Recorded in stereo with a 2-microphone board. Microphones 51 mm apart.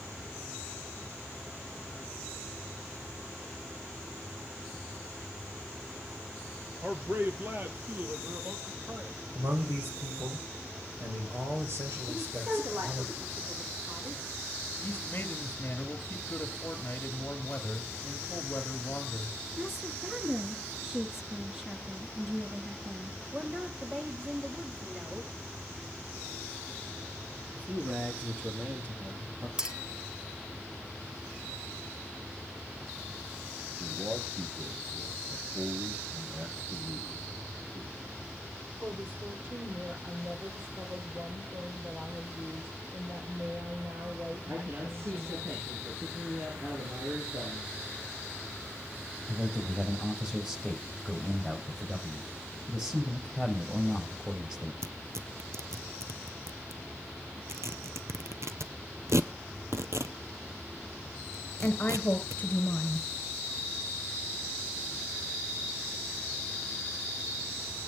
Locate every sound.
6.8 s a man speaking: 40° right (ahead or behind), 1.5 m
9.3 s a man speaking: 55° right (ahead or behind), 5 m
12.1 s a woman speaking: 70° right (ahead or behind), 4.5 m
14.8 s a man speaking: 30° left (ahead or behind), 1.8 m
19.6 s a woman speaking: 10° right (ahead or behind), 1.3 m
23.3 s a woman speaking: 40° right (ahead or behind), 6 m
27.6 s a man speaking: 35° right (ahead or behind), 3 m
29.6 s a clink: 20° right (ahead or behind), 1.9 m
33.8 s a man speaking: 55° right (ahead or behind), 3 m
38.8 s a woman speaking: 40° right (ahead or behind), 3 m
44.5 s a man speaking: 55° right (ahead or behind), 7.5 m
49.3 s a man speaking: 15° right (ahead or behind), 4 m
54.8 s tearing paper: 70° right (ahead or behind), 0.6 m
61.6 s a woman speaking: 35° left (ahead or behind), 1.3 m